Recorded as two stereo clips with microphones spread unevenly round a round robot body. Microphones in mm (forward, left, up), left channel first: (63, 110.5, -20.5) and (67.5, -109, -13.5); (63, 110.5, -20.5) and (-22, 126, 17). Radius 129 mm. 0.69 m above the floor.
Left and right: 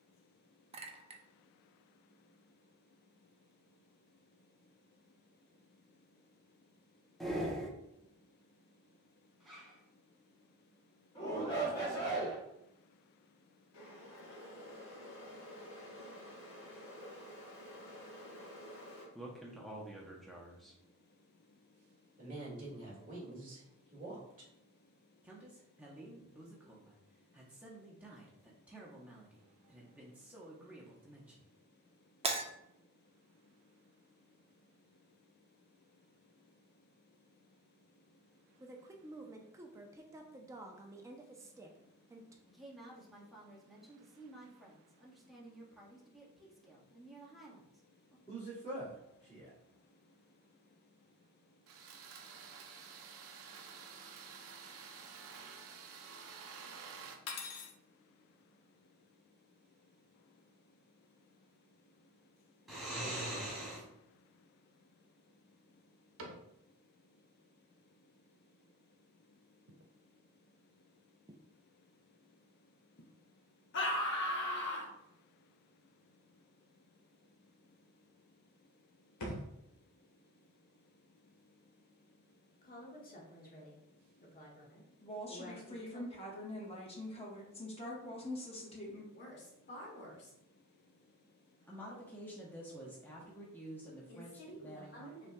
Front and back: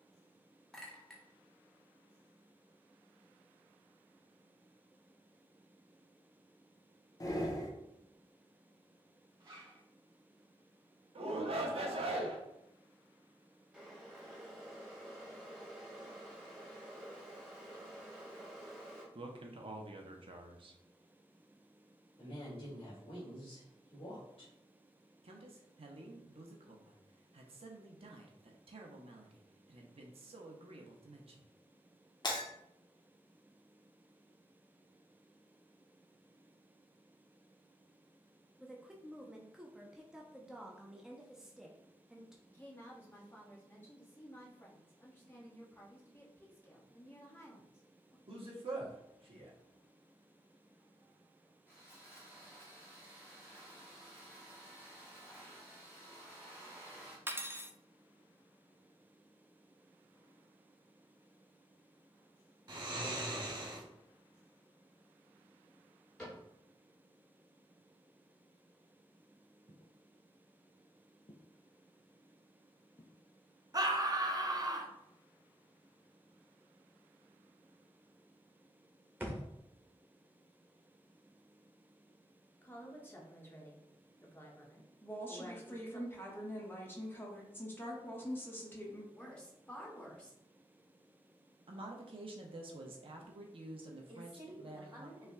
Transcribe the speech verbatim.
Look into all the other jars. The man didn't have wings, he walked. Countess Helene Bezukhova had suddenly died of that terrible malady that had been so agreeable to mention. With a quick movement, Cooper picked up the dog on the end of his stick and came out, as my father has mentioned, to see my friends, understanding your parties to be at Peekskill and near the Highlands. Who's it for? She asked. Call it when supper's ready, replied Vernon. Walls should be free from pattern and light and color. Some stark walls necessitating. Worse, far worse. A modification of this was afterward used in the French Atlantic.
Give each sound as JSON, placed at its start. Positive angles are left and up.
{"t": 0.7, "sound": "a clink", "azimuth_deg": -45, "distance_m": 0.5}
{"t": 7.2, "sound": "breathing", "azimuth_deg": 5, "distance_m": 0.9}
{"t": 9.4, "sound": "a zipper", "azimuth_deg": -175, "distance_m": 1.2}
{"t": 11.2, "sound": "a shout", "azimuth_deg": 160, "distance_m": 0.9}
{"t": 13.7, "sound": "boiling", "azimuth_deg": 85, "distance_m": 2.0}
{"t": 19.1, "sound": "a man speaking", "azimuth_deg": 180, "distance_m": 0.5}
{"t": 22.2, "sound": "a woman speaking", "azimuth_deg": -35, "distance_m": 2.0}
{"t": 25.2, "sound": "a man speaking", "azimuth_deg": -175, "distance_m": 0.7}
{"t": 32.2, "sound": "breaking glass", "azimuth_deg": -25, "distance_m": 0.8}
{"t": 38.6, "sound": "a woman speaking", "azimuth_deg": -30, "distance_m": 0.5}
{"t": 42.5, "sound": "a woman speaking", "azimuth_deg": 0, "distance_m": 1.2}
{"t": 48.3, "sound": "a man speaking", "azimuth_deg": 145, "distance_m": 1.6}
{"t": 51.7, "sound": "sawing", "azimuth_deg": -95, "distance_m": 0.6}
{"t": 57.3, "sound": "cutlery clinking", "azimuth_deg": 95, "distance_m": 0.6}
{"t": 62.7, "sound": "snoring", "azimuth_deg": 180, "distance_m": 1.0}
{"t": 66.2, "sound": "a cupboard door", "azimuth_deg": -80, "distance_m": 1.0}
{"t": 69.7, "sound": "footsteps", "azimuth_deg": -70, "distance_m": 1.3}
{"t": 73.7, "sound": "a scream", "azimuth_deg": 110, "distance_m": 0.9}
{"t": 79.2, "sound": "a thud", "azimuth_deg": 100, "distance_m": 1.2}
{"t": 82.6, "sound": "a woman speaking", "azimuth_deg": 45, "distance_m": 1.3}
{"t": 85.0, "sound": "a woman speaking", "azimuth_deg": 35, "distance_m": 1.2}
{"t": 89.1, "sound": "a woman speaking", "azimuth_deg": 55, "distance_m": 2.0}
{"t": 91.7, "sound": "a woman speaking", "azimuth_deg": 165, "distance_m": 0.7}
{"t": 94.1, "sound": "a woman speaking", "azimuth_deg": 120, "distance_m": 2.0}